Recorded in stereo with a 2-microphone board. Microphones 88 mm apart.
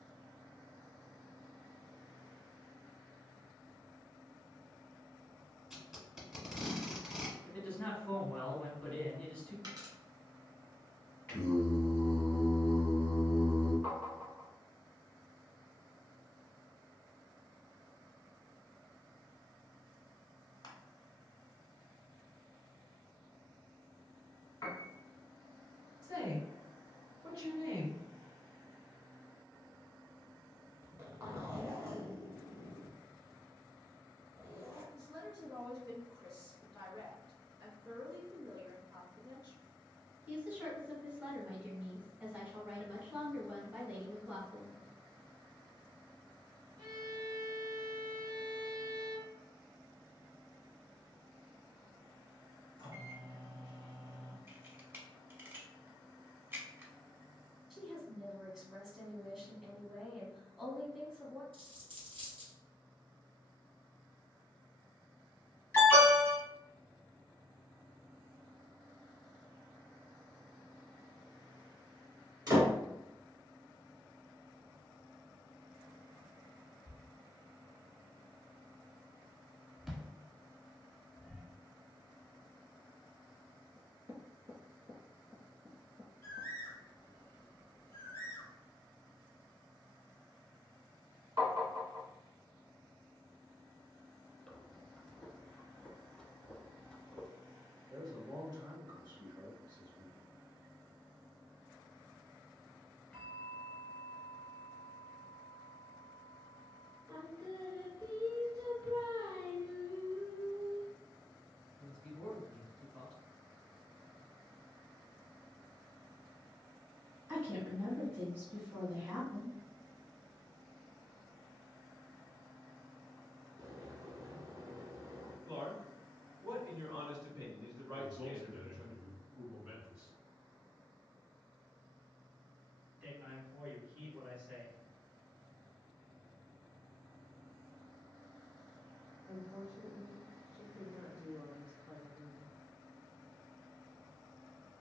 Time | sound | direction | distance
5.7 | tape being pulled | 5° right (ahead or behind) | 0.8 m
7.5 | a man speaking | 15° left (ahead or behind) | 1.0 m
9.6 | a dropped coin | 45° right (ahead or behind) | 0.9 m
11.3 | singing | 20° left (ahead or behind) | 1.3 m
13.8 | tapping | 25° right (ahead or behind) | 1.0 m
20.6 | crushing | 50° left (ahead or behind) | 0.8 m
24.6 | a piano | 45° left (ahead or behind) | 1.0 m
26.0 | a woman speaking | 45° right (ahead or behind) | 2.0 m
30.8 | a zipper | 30° right (ahead or behind) | 0.8 m
34.9 | a woman speaking | 40° right (ahead or behind) | 1.9 m
40.3 | a woman speaking | 20° right (ahead or behind) | 1.3 m
46.8 | a violin | 55° right (ahead or behind) | 1.0 m
52.8 | a microwave | 60° right (ahead or behind) | 1.7 m
54.5 | a camera shutter | 25° right (ahead or behind) | 0.7 m
57.7 | a woman speaking | 5° right (ahead or behind) | 1.1 m
61.5 | a dropped coin | 75° right (ahead or behind) | 1.6 m
65.7 | an alarm | 20° left (ahead or behind) | 1.4 m
72.5 | a door slam | 50° right (ahead or behind) | 1.4 m
76.9 | a thud | 5° right (ahead or behind) | 0.7 m
83.8 | knocking | 35° right (ahead or behind) | 1.2 m
86.2 | a bird | 25° left (ahead or behind) | 1.4 m
91.4 | tapping | 50° right (ahead or behind) | 1.3 m
94.5 | breathing | 10° left (ahead or behind) | 0.6 m
97.9 | a man speaking | 50° right (ahead or behind) | 1.5 m
103.1 | a bell | 15° left (ahead or behind) | 1.4 m
107.1 | singing | 45° right (ahead or behind) | 0.8 m
111.8 | a man speaking | 10° left (ahead or behind) | 1.3 m
117.3 | a woman speaking | 25° right (ahead or behind) | 1.6 m
123.6 | boiling | 40° right (ahead or behind) | 0.6 m
125.5 | a man speaking | 45° right (ahead or behind) | 1.8 m
127.9 | a man speaking | 20° right (ahead or behind) | 1.5 m
133.0 | a man speaking | 20° right (ahead or behind) | 1.4 m
139.3 | a woman speaking | 30° right (ahead or behind) | 1.2 m